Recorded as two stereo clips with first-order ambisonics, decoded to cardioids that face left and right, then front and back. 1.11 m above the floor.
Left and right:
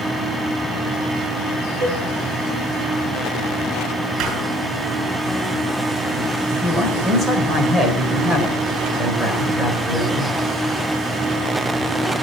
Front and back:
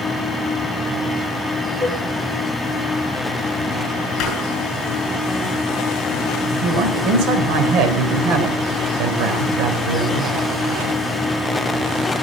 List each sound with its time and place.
1.8 s a cowbell: 110° right, 3.5 m
4.2 s a door slam: 50° right, 8.5 m
6.5 s a man speaking: 160° right, 4 m